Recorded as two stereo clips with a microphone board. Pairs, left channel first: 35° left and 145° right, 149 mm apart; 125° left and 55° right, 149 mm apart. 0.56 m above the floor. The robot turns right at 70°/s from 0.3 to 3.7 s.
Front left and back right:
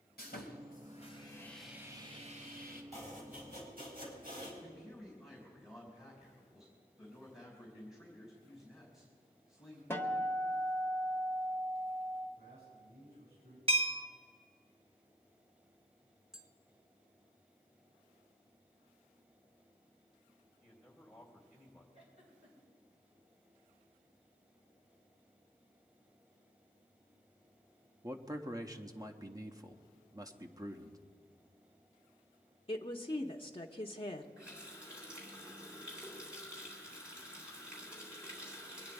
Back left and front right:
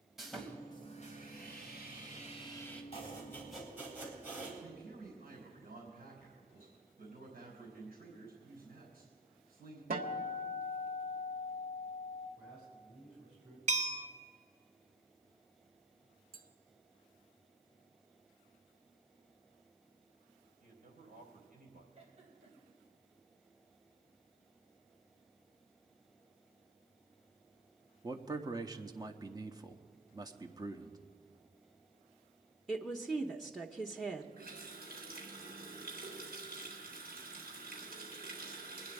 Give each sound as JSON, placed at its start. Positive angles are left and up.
{"t": 0.2, "sound": "sawing", "azimuth_deg": 30, "distance_m": 1.7}
{"t": 2.9, "sound": "chopping", "azimuth_deg": 170, "distance_m": 4.0}
{"t": 4.6, "sound": "a man speaking", "azimuth_deg": -60, "distance_m": 3.5}
{"t": 9.9, "sound": "a guitar", "azimuth_deg": -40, "distance_m": 1.4}
{"t": 12.4, "sound": "a man speaking", "azimuth_deg": -140, "distance_m": 6.5}
{"t": 13.7, "sound": "a bell", "azimuth_deg": -95, "distance_m": 0.8}
{"t": 16.3, "sound": "tapping", "azimuth_deg": -60, "distance_m": 1.3}
{"t": 20.6, "sound": "a man speaking", "azimuth_deg": -60, "distance_m": 3.5}
{"t": 21.9, "sound": "a giggle", "azimuth_deg": -100, "distance_m": 3.5}
{"t": 28.0, "sound": "a man speaking", "azimuth_deg": -95, "distance_m": 0.9}
{"t": 32.7, "sound": "a woman speaking", "azimuth_deg": 35, "distance_m": 0.8}
{"t": 34.4, "sound": "a running tap", "azimuth_deg": -65, "distance_m": 3.5}